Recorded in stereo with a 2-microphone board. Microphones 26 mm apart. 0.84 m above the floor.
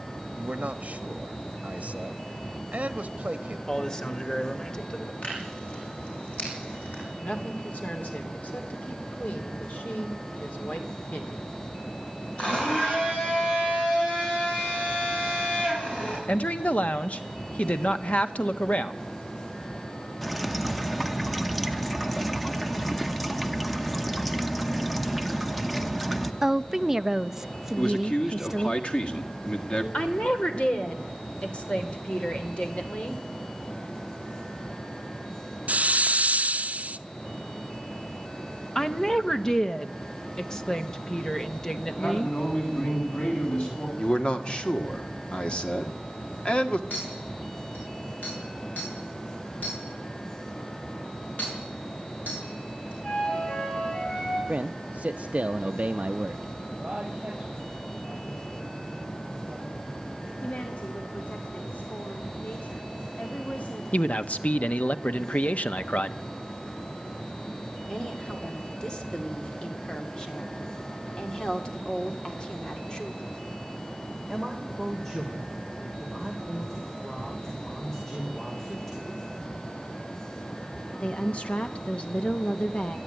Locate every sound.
0.4 s a man speaking: 60° right (ahead or behind), 1.1 m
3.7 s a man speaking: 30° left (ahead or behind), 2.0 m
5.2 s tearing paper: 70° left (ahead or behind), 9.5 m
7.2 s a man speaking: 75° left (ahead or behind), 3 m
12.4 s a blender: 40° left (ahead or behind), 8 m
16.3 s a woman speaking: 65° left (ahead or behind), 1.2 m
20.2 s dripping: 5° left (ahead or behind), 0.9 m
26.4 s a woman speaking: 10° right (ahead or behind), 0.6 m
27.8 s a man speaking: 45° left (ahead or behind), 1.7 m
29.9 s a woman speaking: 45° left (ahead or behind), 2.5 m
35.7 s a hiss: 65° right (ahead or behind), 0.6 m
38.8 s a woman speaking: 25° left (ahead or behind), 1.1 m
42.0 s a man speaking: 65° left (ahead or behind), 8.5 m
44.0 s a man speaking: 45° left (ahead or behind), 1.8 m
46.9 s a clink: 90° left, 7 m
53.0 s a flute: 85° left, 9 m
54.5 s a man speaking: 60° right (ahead or behind), 0.5 m
56.8 s a woman speaking: 45° right (ahead or behind), 5 m
60.4 s a woman speaking: 65° left (ahead or behind), 1.7 m
63.9 s a man speaking: 65° left (ahead or behind), 0.8 m
67.9 s a woman speaking: 35° left (ahead or behind), 2 m
74.3 s a man speaking: 10° left (ahead or behind), 2.5 m
81.0 s a woman speaking: 50° left (ahead or behind), 0.9 m